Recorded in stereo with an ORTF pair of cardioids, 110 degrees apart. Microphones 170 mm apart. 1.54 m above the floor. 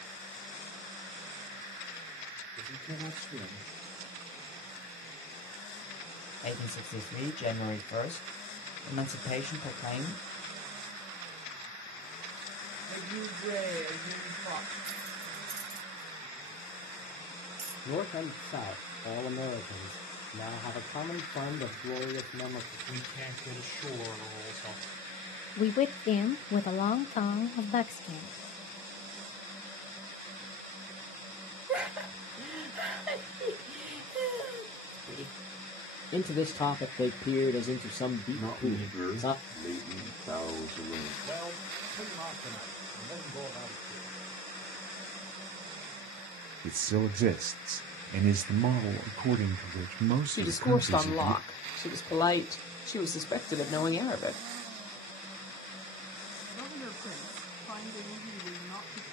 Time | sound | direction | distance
2.6 | a man speaking | 5° left | 1.7 m
6.4 | a man speaking | 40° left | 1.1 m
12.9 | a woman speaking | 60° right | 1.3 m
14.8 | keys jangling | 60° right | 1.3 m
17.9 | a man speaking | 45° left | 0.8 m
22.7 | a man speaking | 10° left | 1.7 m
25.6 | a woman speaking | 45° left | 0.6 m
31.7 | laughter | 5° right | 1.5 m
36.1 | a man speaking | 25° left | 0.6 m
38.3 | a man speaking | straight ahead | 1.5 m
41.2 | a man speaking | 15° right | 1.5 m
46.6 | a man speaking | 65° right | 0.5 m
50.3 | a woman speaking | 20° left | 0.9 m
56.6 | a woman speaking | 10° left | 1.8 m